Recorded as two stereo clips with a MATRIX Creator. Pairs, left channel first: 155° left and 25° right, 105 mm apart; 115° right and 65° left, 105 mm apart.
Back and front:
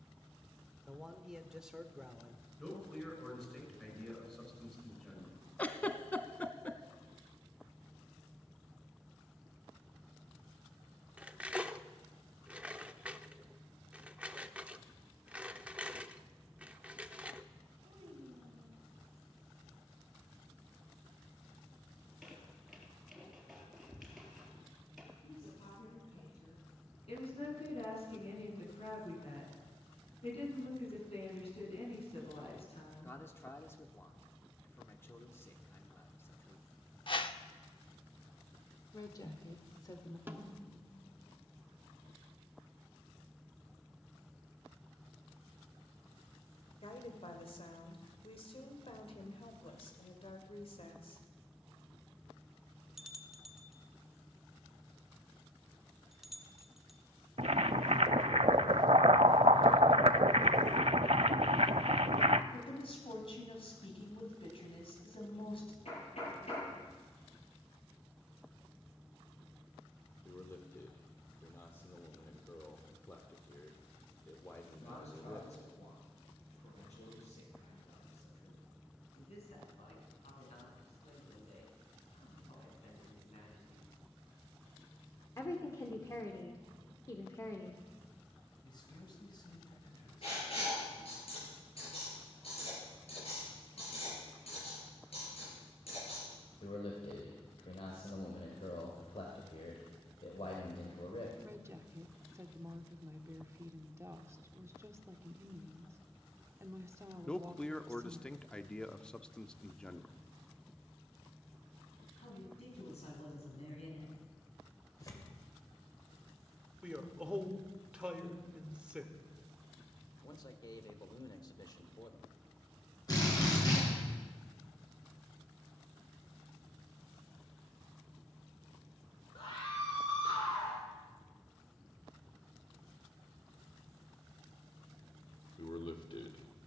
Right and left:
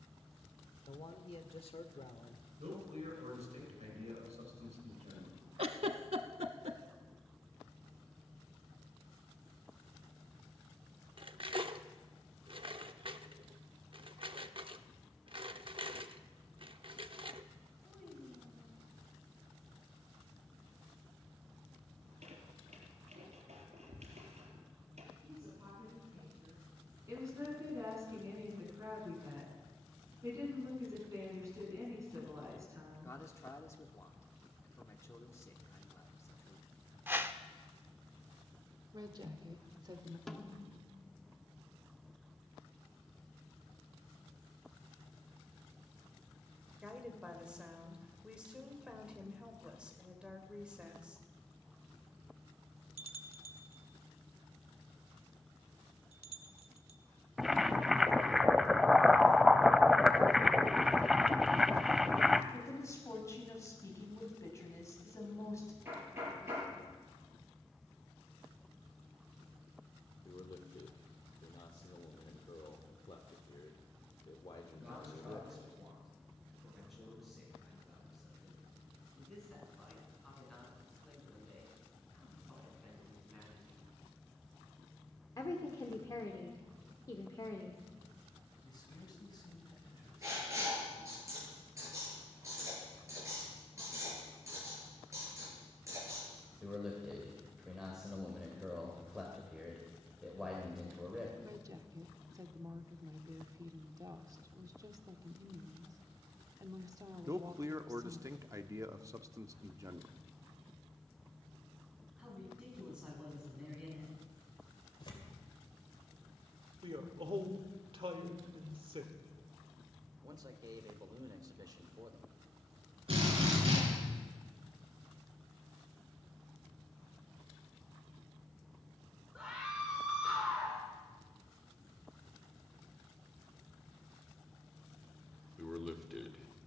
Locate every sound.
0.8 s a man speaking: 105° right, 1.3 m
2.6 s a man speaking: 75° left, 6.5 m
5.6 s a giggle: 80° left, 0.8 m
11.2 s cutlery clinking: 50° left, 0.6 m
17.8 s a child speaking: 25° right, 2.5 m
22.0 s a squeak: 65° left, 4 m
25.2 s a woman speaking: 135° left, 6.5 m
27.1 s a woman speaking: 130° left, 6 m
33.0 s a man speaking: 155° right, 1.3 m
37.1 s a whoosh: 135° left, 0.7 m
38.9 s a woman speaking: 110° left, 1.4 m
40.3 s a snare drum: 30° right, 1.2 m
46.8 s a woman speaking: 145° left, 2.5 m
53.0 s a bell: 65° left, 0.9 m
57.4 s boiling: 20° right, 0.6 m
62.5 s a woman speaking: 175° right, 3.5 m
65.8 s knocking: 135° left, 9.5 m
70.2 s a man speaking: 145° right, 1.2 m
74.8 s a man speaking: 155° left, 9 m
79.2 s a man speaking: 160° left, 6 m
85.4 s a woman speaking: 155° right, 1.6 m
88.6 s a man speaking: 160° right, 3.5 m
90.2 s writing: 130° left, 8 m
96.6 s a man speaking: 155° left, 2 m
101.4 s a woman speaking: 30° left, 1.1 m
107.2 s a man speaking: 85° left, 0.7 m
112.2 s a man speaking: 150° left, 5 m
115.0 s tearing paper: 150° right, 2.5 m
116.8 s a man speaking: 55° left, 1.7 m
120.2 s a man speaking: 115° left, 1.4 m
123.1 s a drill: 105° left, 7 m
129.3 s a scream: 145° left, 2 m
135.6 s a man speaking: 160° left, 1.4 m